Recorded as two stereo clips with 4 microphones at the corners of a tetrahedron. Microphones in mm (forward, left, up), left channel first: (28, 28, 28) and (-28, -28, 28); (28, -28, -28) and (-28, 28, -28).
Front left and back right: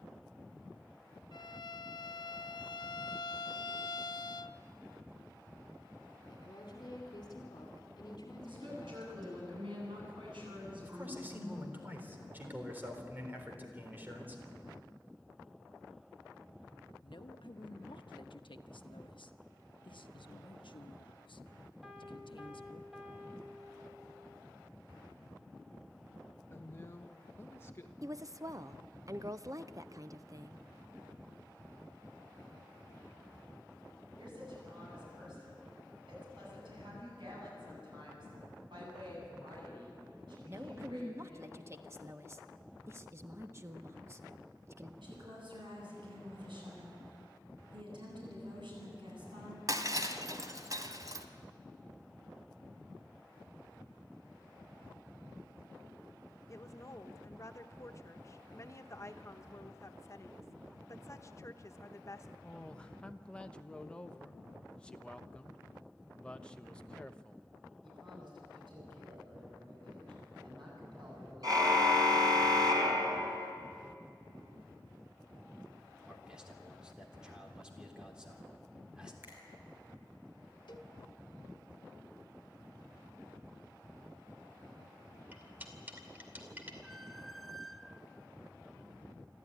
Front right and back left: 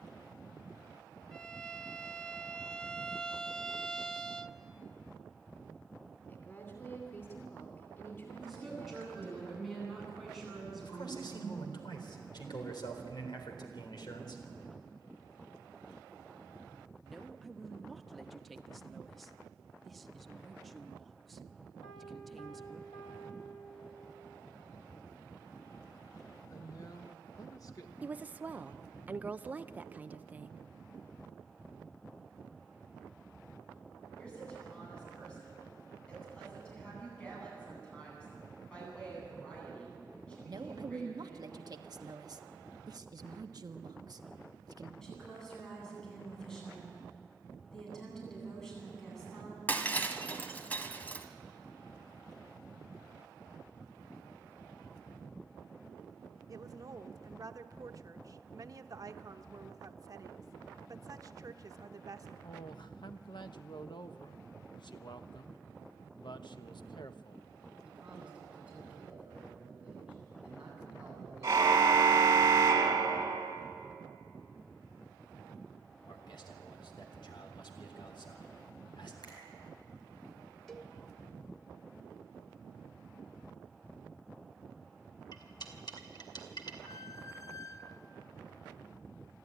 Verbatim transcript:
Of course, I've seen the woman twice, she told herself in an effort to gain assurance. No, I will not let you take this, Lois. This is my jewel box. It contains gold. He was a swell, and girls like that kind of thing. You're such an honest person. It's pleasant to have you gallop sometimes, by way of variety. No, I will not let you take this, Lois. This is my jewel box. It can... She closed her eyes again with a shudder. The attempted devotion against honor. It was an old and rather poor church. Many of the icons were without settings, but such churches are the best. Oh, I'm glad you rode over. She welcomed, but she was careful. Our guest at once that the child must be his godson. Ask them.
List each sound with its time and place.
1.3 s a violin: 35° left, 0.5 m
6.3 s a woman speaking: 15° left, 3 m
8.4 s a woman speaking: 135° right, 9.5 m
10.8 s a man speaking: 70° right, 3.5 m
17.0 s a woman speaking: 45° left, 1.0 m
21.8 s a piano: 50° right, 3.5 m
26.5 s a woman speaking: 10° right, 1.5 m
28.0 s a woman speaking: 165° right, 0.6 m
34.2 s a woman speaking: 120° right, 10 m
40.4 s a woman speaking: 170° left, 1.3 m
45.0 s a woman speaking: 130° right, 9 m
49.7 s breaking glass: 110° right, 1.5 m
56.5 s a woman speaking: 95° left, 1.0 m
62.4 s a man speaking: 35° right, 0.9 m
67.8 s a man speaking: 150° right, 8 m
71.4 s a car horn: 175° right, 3 m
76.0 s a man speaking: 55° right, 3.5 m
79.2 s a finger snap: 70° right, 5 m
80.7 s a cowbell: 40° left, 1.1 m
85.3 s cutlery clinking: 70° right, 2.5 m
86.8 s a squeak: 45° right, 0.6 m